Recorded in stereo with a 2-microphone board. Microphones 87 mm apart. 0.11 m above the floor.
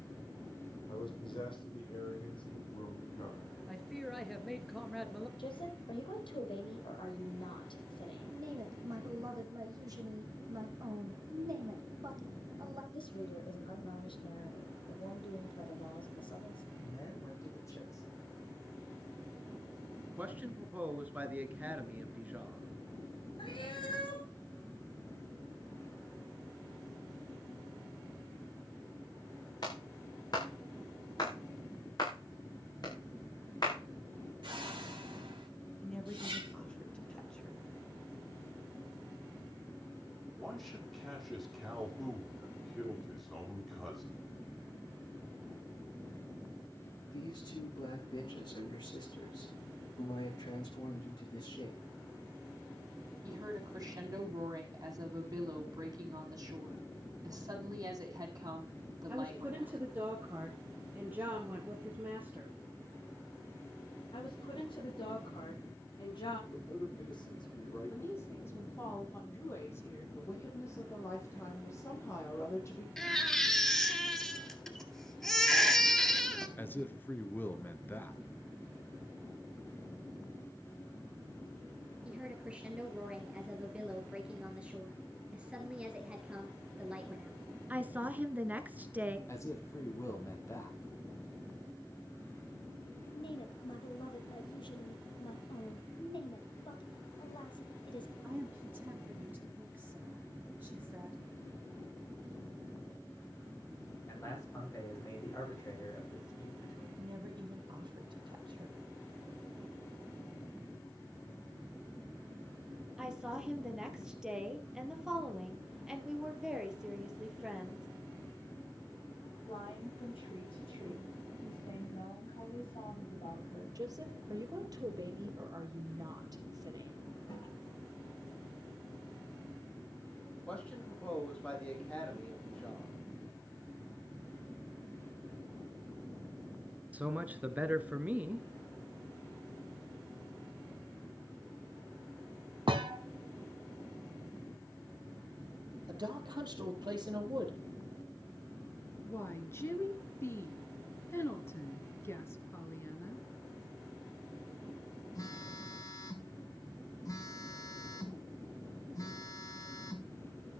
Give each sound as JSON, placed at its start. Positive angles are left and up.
{"t": 0.9, "sound": "a man speaking", "side_deg": 70, "distance_m": 3.5}
{"t": 3.7, "sound": "a man speaking", "side_deg": 0, "distance_m": 1.7}
{"t": 5.4, "sound": "a woman speaking", "side_deg": 70, "distance_m": 5.0}
{"t": 8.3, "sound": "a woman speaking", "side_deg": -45, "distance_m": 3.5}
{"t": 12.9, "sound": "a woman speaking", "side_deg": 70, "distance_m": 4.5}
{"t": 16.8, "sound": "a man speaking", "side_deg": 35, "distance_m": 4.5}
{"t": 20.2, "sound": "a man speaking", "side_deg": -20, "distance_m": 1.4}
{"t": 23.4, "sound": "a cat meowing", "side_deg": 75, "distance_m": 3.0}
{"t": 29.6, "sound": "a clap", "side_deg": 50, "distance_m": 6.5}
{"t": 34.4, "sound": "a whoosh", "side_deg": -65, "distance_m": 2.5}
{"t": 35.8, "sound": "a woman speaking", "side_deg": 10, "distance_m": 2.5}
{"t": 40.4, "sound": "a man speaking", "side_deg": 5, "distance_m": 4.0}
{"t": 47.1, "sound": "a man speaking", "side_deg": 55, "distance_m": 9.5}
{"t": 53.2, "sound": "a woman speaking", "side_deg": -45, "distance_m": 4.5}
{"t": 59.1, "sound": "a woman speaking", "side_deg": -20, "distance_m": 2.0}
{"t": 64.1, "sound": "a woman speaking", "side_deg": 60, "distance_m": 7.5}
{"t": 66.5, "sound": "a man speaking", "side_deg": 60, "distance_m": 7.5}
{"t": 67.9, "sound": "a woman speaking", "side_deg": 30, "distance_m": 4.5}
{"t": 70.2, "sound": "a woman speaking", "side_deg": 35, "distance_m": 3.5}
{"t": 73.0, "sound": "a baby crying", "side_deg": 5, "distance_m": 1.8}
{"t": 76.6, "sound": "a man speaking", "side_deg": 20, "distance_m": 1.1}
{"t": 82.0, "sound": "a woman speaking", "side_deg": -10, "distance_m": 1.7}
{"t": 87.7, "sound": "a woman speaking", "side_deg": -20, "distance_m": 1.2}
{"t": 89.3, "sound": "a man speaking", "side_deg": 35, "distance_m": 3.0}
{"t": 93.1, "sound": "a woman speaking", "side_deg": 65, "distance_m": 2.5}
{"t": 98.2, "sound": "a woman speaking", "side_deg": -20, "distance_m": 1.4}
{"t": 104.1, "sound": "a man speaking", "side_deg": 40, "distance_m": 5.5}
{"t": 107.0, "sound": "a woman speaking", "side_deg": -60, "distance_m": 3.0}
{"t": 113.0, "sound": "a woman speaking", "side_deg": -10, "distance_m": 2.5}
{"t": 119.5, "sound": "a woman speaking", "side_deg": 75, "distance_m": 8.0}
{"t": 123.8, "sound": "a woman speaking", "side_deg": -45, "distance_m": 3.0}
{"t": 127.3, "sound": "a toilet flushing", "side_deg": 50, "distance_m": 7.0}
{"t": 130.5, "sound": "a man speaking", "side_deg": 10, "distance_m": 4.0}
{"t": 136.9, "sound": "a man speaking", "side_deg": -20, "distance_m": 1.1}
{"t": 142.7, "sound": "a thud", "side_deg": -70, "distance_m": 1.3}
{"t": 145.9, "sound": "a man speaking", "side_deg": -55, "distance_m": 3.5}
{"t": 149.0, "sound": "a woman speaking", "side_deg": 30, "distance_m": 1.8}
{"t": 155.2, "sound": "a phone buzzing", "side_deg": 40, "distance_m": 1.4}